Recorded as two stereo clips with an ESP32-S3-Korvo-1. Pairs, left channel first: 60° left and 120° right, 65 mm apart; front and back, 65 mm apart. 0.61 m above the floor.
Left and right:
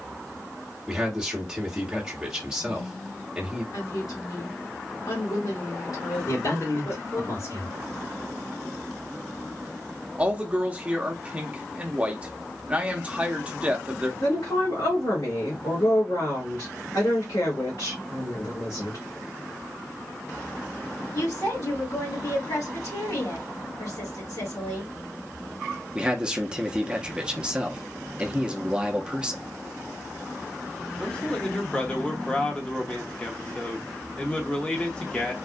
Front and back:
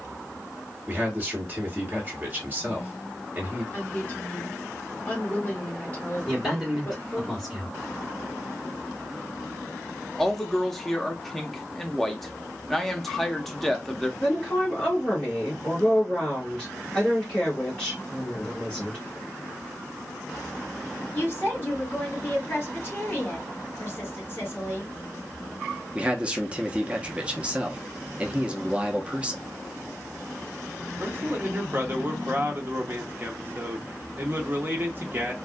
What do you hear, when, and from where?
0.9 s a man speaking: 170° left, 1.3 m
3.7 s a woman speaking: 60° left, 1.5 m
6.3 s a man speaking: 90° left, 2.5 m
10.2 s a man speaking: 80° right, 0.6 m
14.2 s a woman speaking: 75° left, 1.8 m
21.1 s a woman speaking: 50° left, 2 m
25.9 s a man speaking: 160° right, 0.5 m
31.0 s a man speaking: 130° left, 1.0 m